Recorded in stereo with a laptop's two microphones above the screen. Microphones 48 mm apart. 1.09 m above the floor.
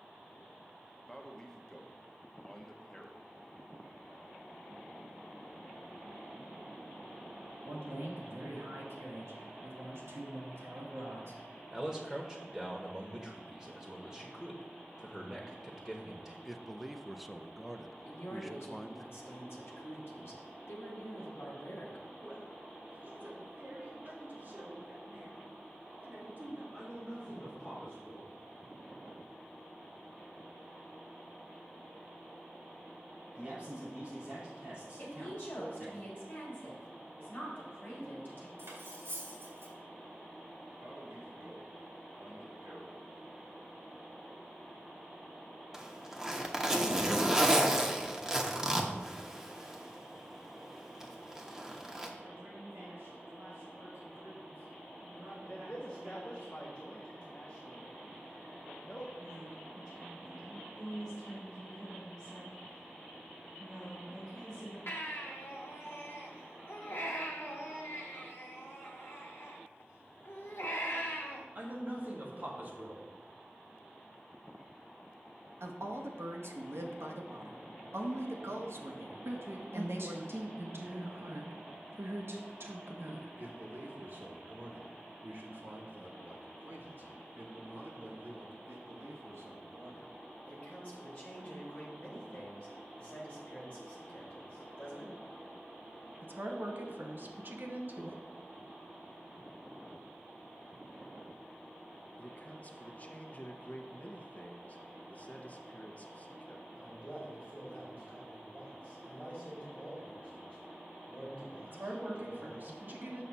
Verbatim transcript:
About a week ago, on the Perry. One lank, very high carriage with longitudinal metallic rods. Alice crouched down among the trees as well as she could, for her neck kept getting entangled. If belief were so regarded, we should find not stand such cruelties. They were nearly barbaric. Well, he's a very undeserving man, and I do not I know nothing of Papa's will. The absence of these exact tests. If he chose to be expansive, it's not the craving to take. Of all the birds who lived by the water, only the gulls were there, and they were deep into her heart for her to talk about. If belief were so adorning, we should find that like acquaintance. It will not admit if belief were so adorning. It counts for the change in a great many things, the disappearance of subjectives, doesn't it? It's hard work at first, but you get into it. It accounts for the change in a great many things. The said disappearance of subject. I'm glad you feel that was coming once. And I say to all of you, it's hard work at first, but you get into it.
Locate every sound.
1.0 s a man speaking: 15° left (ahead or behind), 1.1 m
7.6 s a man speaking: 75° right (ahead or behind), 2 m
11.7 s a man speaking: 10° right (ahead or behind), 1.2 m
16.4 s a man speaking: 5° right (ahead or behind), 0.5 m
18.1 s a man speaking: 65° left (ahead or behind), 1.7 m
22.2 s a woman speaking: 40° right (ahead or behind), 2.5 m
26.7 s a man speaking: 30° left (ahead or behind), 2.5 m
33.4 s a man speaking: 20° right (ahead or behind), 3.5 m
35.0 s a woman speaking: 50° left (ahead or behind), 2.5 m
38.6 s cutlery clinking: 65° right (ahead or behind), 2 m
40.7 s a man speaking: 75° right (ahead or behind), 2.5 m
45.7 s a zipper: 15° right (ahead or behind), 1.0 m
52.2 s a man speaking: 60° right (ahead or behind), 3 m
55.5 s a man speaking: 30° left (ahead or behind), 0.6 m
59.2 s a woman speaking: 20° left (ahead or behind), 3 m
64.9 s a baby crying: 65° left (ahead or behind), 1.3 m
71.5 s a man speaking: 40° right (ahead or behind), 1.6 m
75.6 s a woman speaking: 75° right (ahead or behind), 1.0 m
79.2 s a woman speaking: 65° right (ahead or behind), 1.0 m
83.4 s a man speaking: 60° right (ahead or behind), 1.4 m
88.7 s a man speaking: 80° right, 1.6 m
90.5 s a man speaking: 35° left (ahead or behind), 2.0 m
96.2 s a woman speaking: 50° right (ahead or behind), 0.9 m
102.2 s a man speaking: 30° left (ahead or behind), 0.9 m
106.8 s a man speaking: 35° left (ahead or behind), 4 m
111.6 s a woman speaking: 45° right (ahead or behind), 1.4 m